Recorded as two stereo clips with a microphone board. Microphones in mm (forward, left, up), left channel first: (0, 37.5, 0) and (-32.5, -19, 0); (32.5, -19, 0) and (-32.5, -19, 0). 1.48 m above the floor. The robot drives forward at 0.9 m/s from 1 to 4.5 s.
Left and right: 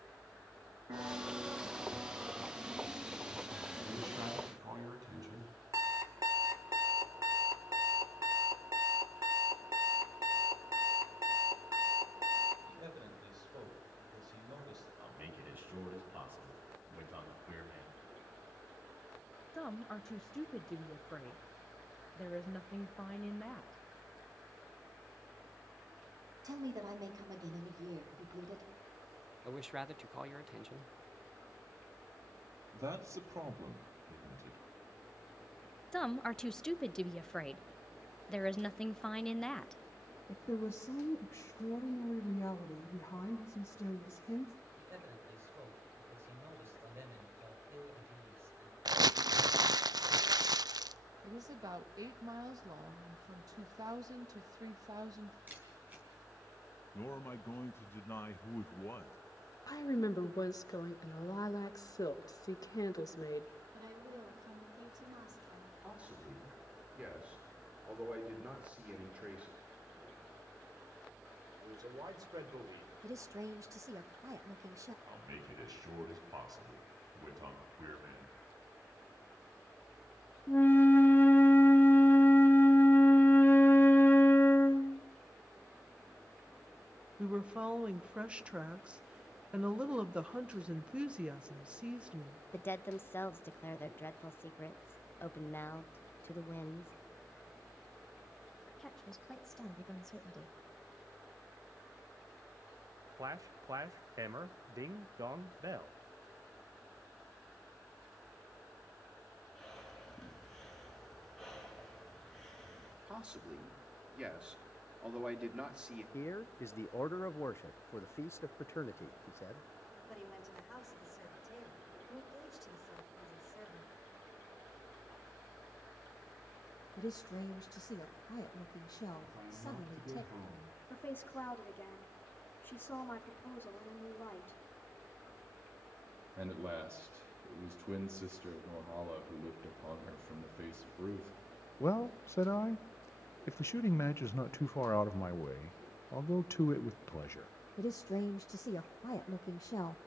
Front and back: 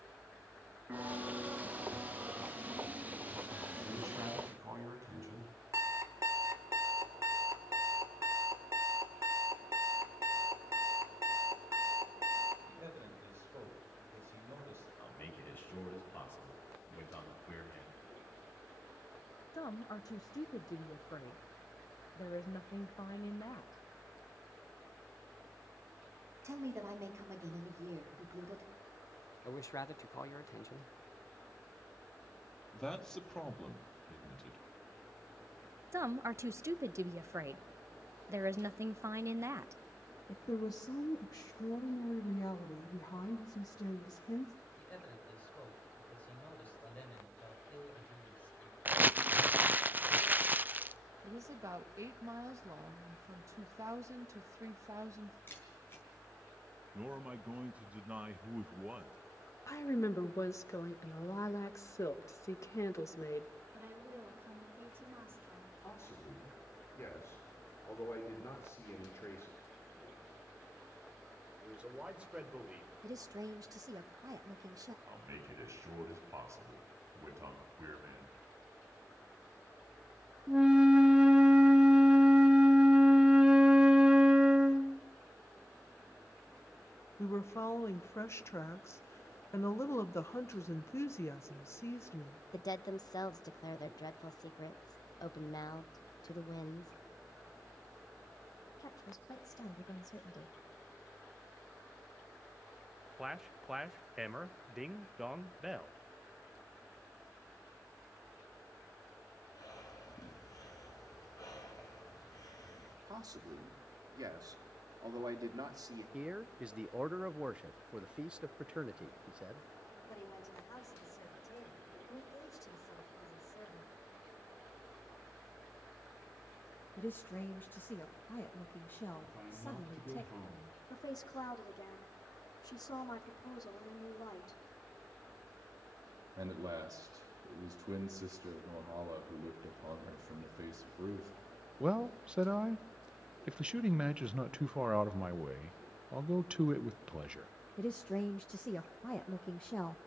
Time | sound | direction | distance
0.9 | a piano | 115° right | 10 m
3.8 | a man speaking | 135° right | 9.5 m
5.7 | an alarm clock | 145° right | 3 m
12.7 | a man speaking | 125° right | 8.5 m
15.0 | a man speaking | 60° right | 9 m
19.5 | a woman speaking | 20° right | 1.1 m
26.4 | a woman speaking | 135° right | 4 m
29.4 | a man speaking | 35° right | 1.2 m
32.7 | a man speaking | 80° right | 3 m
35.9 | a woman speaking | 140° left | 1.0 m
40.3 | a woman speaking | 10° left | 3 m
44.8 | a man speaking | 65° right | 8.5 m
48.9 | crumpling | 115° right | 0.5 m
51.2 | a woman speaking | 140° right | 2.0 m
55.5 | a camera shutter | 55° right | 8 m
56.9 | a man speaking | 115° left | 1.0 m
59.7 | a woman speaking | 40° left | 2 m
63.7 | a woman speaking | 125° right | 4.5 m
65.8 | a man speaking | 45° right | 5.5 m
71.6 | a man speaking | 105° right | 4.5 m
73.0 | a woman speaking | 155° right | 1.7 m
75.0 | a man speaking | 135° right | 7.5 m
80.5 | a flute | 110° left | 1.3 m
87.2 | a woman speaking | 45° right | 1.5 m
92.5 | a woman speaking | 5° left | 1.2 m
98.8 | a woman speaking | 20° right | 2 m
103.2 | a man speaking | 95° right | 1.1 m
109.5 | breathing | 25° right | 6 m
113.0 | a man speaking | 170° left | 3.5 m
116.1 | a man speaking | 110° left | 0.7 m
120.1 | a woman speaking | 35° right | 6.5 m
127.0 | a woman speaking | 60° left | 1.6 m
129.2 | a man speaking | 95° right | 4 m
130.9 | a woman speaking | 5° left | 3.5 m
136.4 | a man speaking | 170° right | 2.5 m
141.8 | a man speaking | 105° left | 0.9 m
147.8 | a woman speaking | 75° left | 1.0 m